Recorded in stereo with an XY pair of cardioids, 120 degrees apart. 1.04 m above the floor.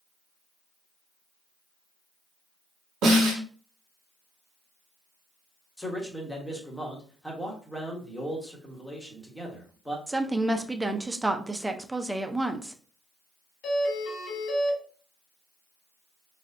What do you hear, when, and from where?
3.0 s a snare drum: 70° right, 2 m
5.8 s a man speaking: 5° left, 1.3 m
10.1 s a woman speaking: 10° right, 0.6 m
13.6 s a doorbell: 65° left, 1.9 m